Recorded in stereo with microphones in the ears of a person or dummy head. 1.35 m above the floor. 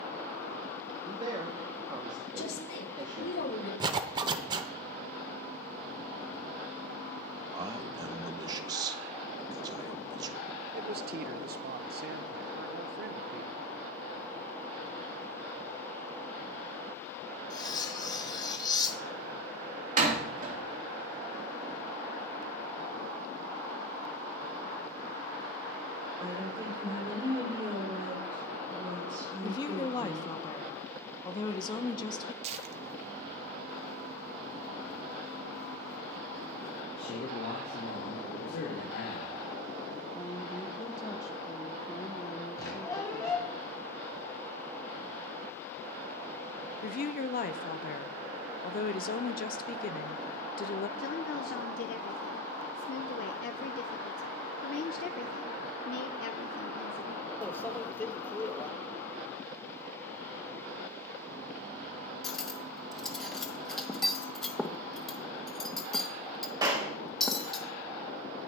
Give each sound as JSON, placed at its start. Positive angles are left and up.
{"t": 0.9, "sound": "a man speaking", "side_deg": -20, "distance_m": 0.8}
{"t": 2.3, "sound": "a woman speaking", "side_deg": 80, "distance_m": 7.0}
{"t": 3.8, "sound": "a zipper", "side_deg": -20, "distance_m": 0.6}
{"t": 7.5, "sound": "a man speaking", "side_deg": -30, "distance_m": 1.2}
{"t": 10.7, "sound": "a man speaking", "side_deg": -50, "distance_m": 0.6}
{"t": 17.5, "sound": "cutlery clinking", "side_deg": 25, "distance_m": 1.0}
{"t": 20.0, "sound": "a door slam", "side_deg": -40, "distance_m": 1.4}
{"t": 26.2, "sound": "a woman speaking", "side_deg": -20, "distance_m": 3.0}
{"t": 29.4, "sound": "a woman speaking", "side_deg": 25, "distance_m": 0.7}
{"t": 32.4, "sound": "tearing paper", "side_deg": -45, "distance_m": 0.8}
{"t": 36.9, "sound": "a man speaking", "side_deg": 65, "distance_m": 2.5}
{"t": 40.1, "sound": "a woman speaking", "side_deg": 20, "distance_m": 0.8}
{"t": 42.6, "sound": "a squeak", "side_deg": 25, "distance_m": 6.0}
{"t": 46.8, "sound": "a woman speaking", "side_deg": 45, "distance_m": 0.6}
{"t": 51.0, "sound": "a woman speaking", "side_deg": 45, "distance_m": 0.6}
{"t": 57.4, "sound": "a microwave", "side_deg": 10, "distance_m": 0.6}
{"t": 62.2, "sound": "cutlery clinking", "side_deg": 5, "distance_m": 0.7}
{"t": 66.6, "sound": "a clap", "side_deg": -20, "distance_m": 4.0}